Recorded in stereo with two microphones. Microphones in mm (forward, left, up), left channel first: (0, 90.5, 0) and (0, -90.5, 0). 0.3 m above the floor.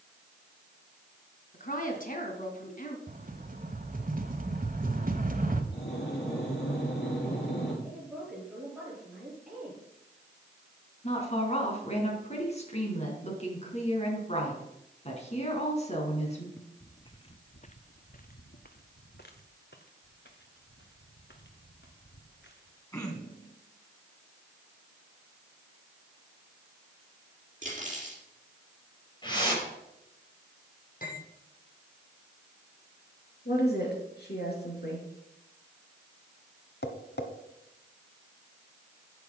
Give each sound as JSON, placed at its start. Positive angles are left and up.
{"t": 1.5, "sound": "a woman speaking", "side_deg": 50, "distance_m": 2.5}
{"t": 3.1, "sound": "a rattle", "side_deg": -50, "distance_m": 1.4}
{"t": 5.7, "sound": "breathing", "side_deg": 75, "distance_m": 5.5}
{"t": 7.8, "sound": "a woman speaking", "side_deg": -5, "distance_m": 6.0}
{"t": 11.0, "sound": "a woman speaking", "side_deg": 35, "distance_m": 4.0}
{"t": 16.6, "sound": "footsteps", "side_deg": 10, "distance_m": 0.9}
{"t": 22.9, "sound": "throat clearing", "side_deg": 20, "distance_m": 2.5}
{"t": 27.6, "sound": "cutlery clinking", "side_deg": -45, "distance_m": 5.5}
{"t": 29.2, "sound": "a whoosh", "side_deg": 25, "distance_m": 7.0}
{"t": 31.0, "sound": "cutlery clinking", "side_deg": 55, "distance_m": 7.0}
{"t": 33.5, "sound": "a woman speaking", "side_deg": 65, "distance_m": 5.5}
{"t": 36.8, "sound": "tapping", "side_deg": 70, "distance_m": 1.4}